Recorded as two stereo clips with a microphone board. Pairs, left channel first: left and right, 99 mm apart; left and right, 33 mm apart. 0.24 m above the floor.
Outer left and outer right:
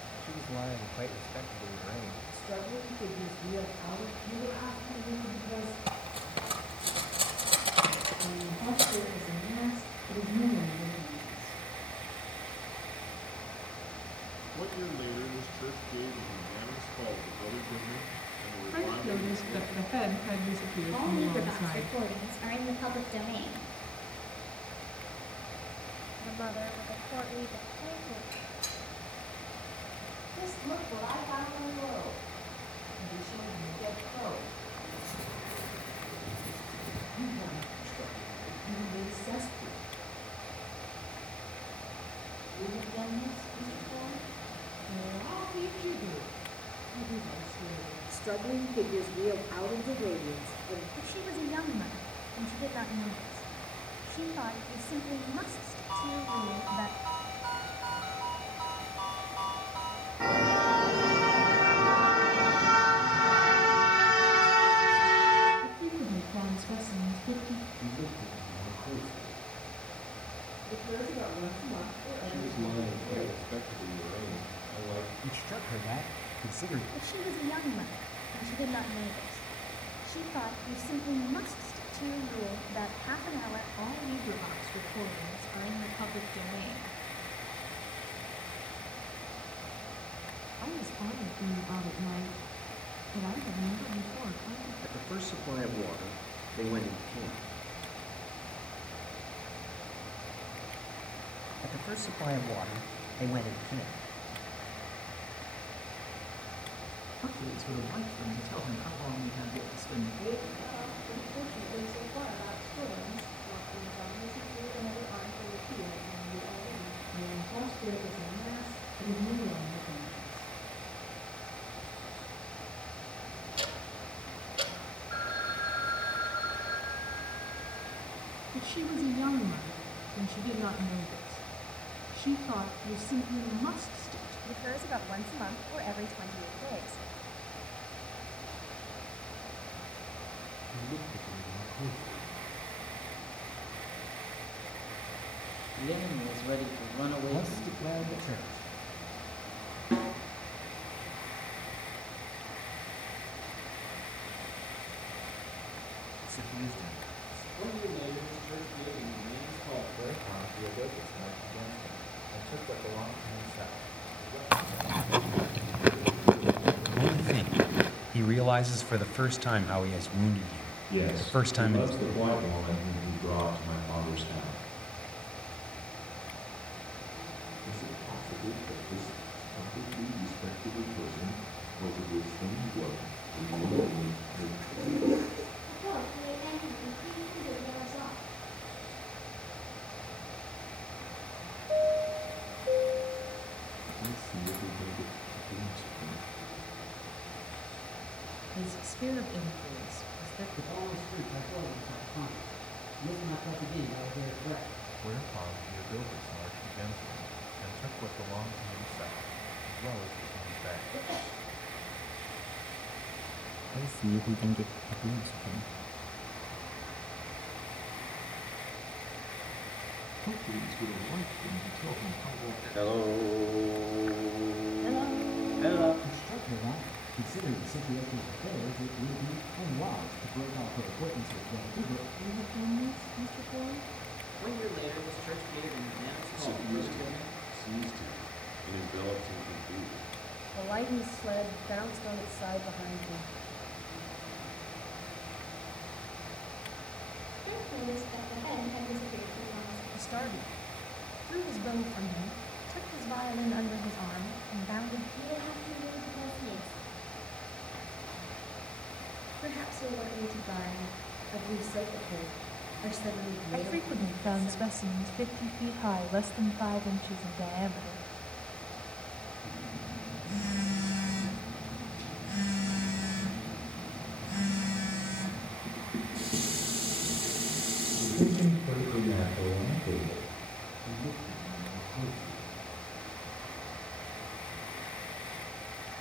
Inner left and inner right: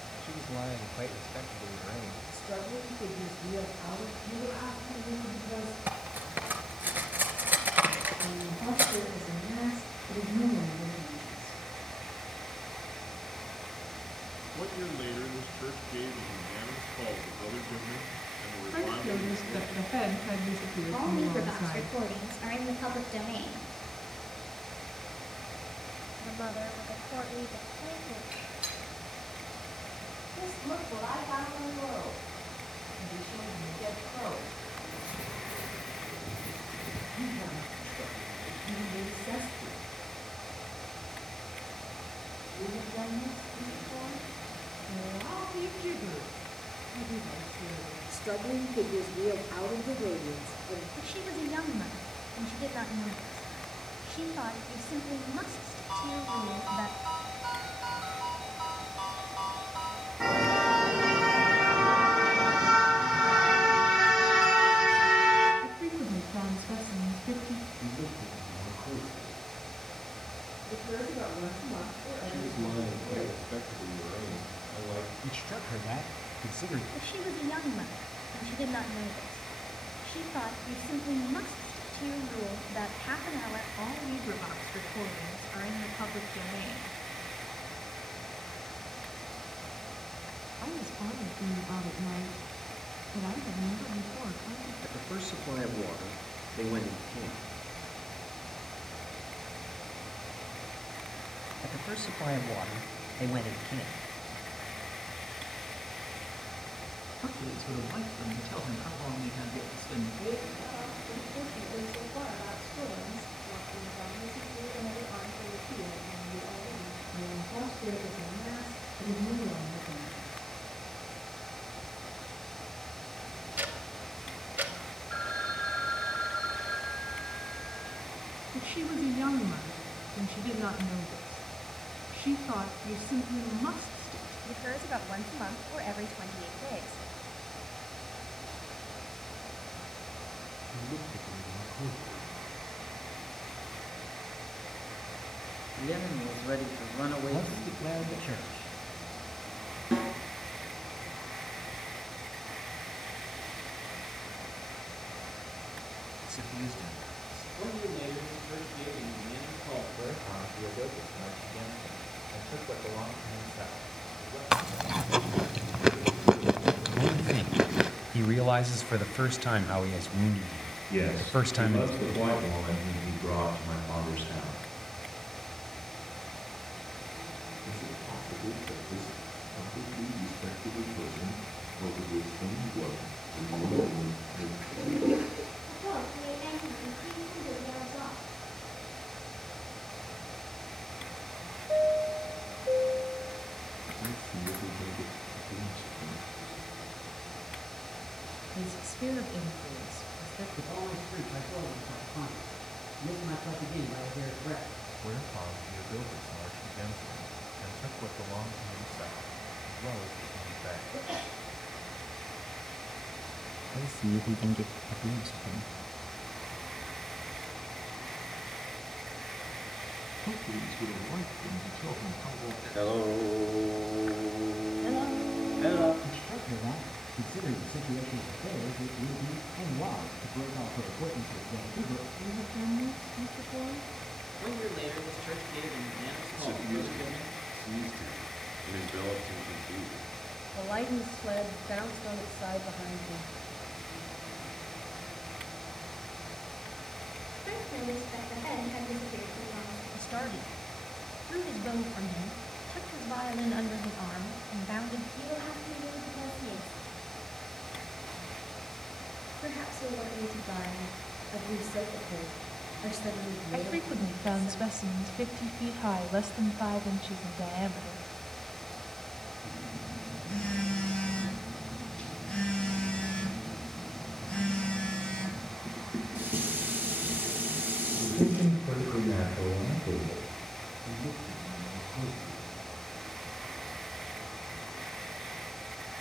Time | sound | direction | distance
0.2 | a man speaking | 20° left (ahead or behind) | 1.0 m
2.3 | a woman speaking | 15° left (ahead or behind) | 3.5 m
4.2 | a woman speaking | 5° left (ahead or behind) | 5.5 m
5.9 | cutlery clinking | 65° right (ahead or behind) | 2 m
8.2 | a woman speaking | 10° right (ahead or behind) | 8 m
14.6 | a man speaking | 45° left (ahead or behind) | 2.5 m
18.7 | a woman speaking | centre (ahead or behind) | 2 m
20.9 | a woman speaking | 20° left (ahead or behind) | 4 m
26.2 | a woman speaking | 15° left (ahead or behind) | 0.9 m
28.3 | a gunshot | 25° right (ahead or behind) | 8.5 m
30.4 | a woman speaking | 35° left (ahead or behind) | 10 m
34.9 | writing | 40° right (ahead or behind) | 4.5 m
37.1 | a man speaking | 55° left (ahead or behind) | 7 m
42.5 | a woman speaking | 60° left (ahead or behind) | 7 m
44.9 | a woman speaking | 50° right (ahead or behind) | 2.5 m
48.1 | a woman speaking | 15° right (ahead or behind) | 2.5 m
51.0 | a woman speaking | 25° right (ahead or behind) | 1.8 m
55.9 | a ringtone | 15° right (ahead or behind) | 4.5 m
60.2 | a car horn | 5° right (ahead or behind) | 7 m
65.6 | a woman speaking | 55° right (ahead or behind) | 2 m
67.8 | a man speaking | 20° left (ahead or behind) | 7 m
70.7 | a woman speaking | 5° right (ahead or behind) | 5 m
72.2 | a man speaking | 15° right (ahead or behind) | 5.5 m
75.2 | a man speaking | 25° left (ahead or behind) | 1.2 m
76.9 | a woman speaking | 40° left (ahead or behind) | 1.5 m
83.8 | a woman speaking | 65° left (ahead or behind) | 2.5 m
90.6 | a woman speaking | 25° right (ahead or behind) | 1.6 m
94.8 | a man speaking | 5° right (ahead or behind) | 2.5 m
101.6 | a man speaking | 30° left (ahead or behind) | 1.3 m
107.2 | a man speaking | 30° left (ahead or behind) | 3 m
110.2 | a woman speaking | 10° left (ahead or behind) | 5.5 m
117.1 | a woman speaking | 5° left (ahead or behind) | 6.5 m
123.6 | ticking | 65° right (ahead or behind) | 1.7 m
125.1 | a phone ringing | 35° left (ahead or behind) | 1.8 m
128.5 | a woman speaking | 45° right (ahead or behind) | 1.9 m
134.4 | a woman speaking | 30° right (ahead or behind) | 1.1 m
140.7 | a man speaking | 30° left (ahead or behind) | 1.9 m
145.8 | a man speaking | 70° left (ahead or behind) | 2.5 m
147.3 | a man speaking | 40° left (ahead or behind) | 1.3 m
149.9 | a snare drum | 10° right (ahead or behind) | 4 m
156.2 | a man speaking | 25° right (ahead or behind) | 1.7 m
157.6 | a man speaking | 35° left (ahead or behind) | 5 m
160.0 | a man speaking | 45° right (ahead or behind) | 5 m
164.5 | chewing | 15° right (ahead or behind) | 0.5 m
167.0 | a man speaking | 5° left (ahead or behind) | 0.9 m
170.9 | a man speaking | 55° left (ahead or behind) | 4 m
177.7 | a man speaking | 5° right (ahead or behind) | 7.5 m
183.5 | a toilet flushing | 30° right (ahead or behind) | 1.3 m
185.7 | a woman speaking | 30° left (ahead or behind) | 7.5 m
191.7 | a chime | 70° right (ahead or behind) | 1.5 m
194.0 | a man speaking | 40° left (ahead or behind) | 2.5 m
198.6 | a woman speaking | 5° right (ahead or behind) | 2.5 m
200.6 | a man speaking | 70° left (ahead or behind) | 9 m
205.0 | a man speaking | 5° right (ahead or behind) | 1.2 m
210.9 | a sneeze | 25° right (ahead or behind) | 7 m
213.7 | a man speaking | 20° right (ahead or behind) | 1.0 m
220.2 | a man speaking | 50° left (ahead or behind) | 1.7 m
222.6 | singing | centre (ahead or behind) | 1.9 m
226.0 | a man speaking | 40° left (ahead or behind) | 1.8 m
232.2 | a woman speaking | 50° right (ahead or behind) | 3 m
234.4 | a man speaking | 20° right (ahead or behind) | 4 m
236.3 | a man speaking | 60° right (ahead or behind) | 3 m
240.6 | a woman speaking | 30° left (ahead or behind) | 1.3 m
247.5 | a woman speaking | 65° left (ahead or behind) | 4.5 m
249.9 | a woman speaking | 35° left (ahead or behind) | 1.7 m
255.2 | a woman speaking | 50° left (ahead or behind) | 7.5 m
259.4 | a woman speaking | 5° right (ahead or behind) | 4 m
263.5 | a woman speaking | 25° right (ahead or behind) | 1.0 m
269.4 | a phone buzzing | 25° left (ahead or behind) | 3.5 m
275.6 | dishes clattering | 60° right (ahead or behind) | 3.5 m
277.9 | a man speaking | 65° left (ahead or behind) | 6 m
280.9 | a man speaking | 25° right (ahead or behind) | 4.5 m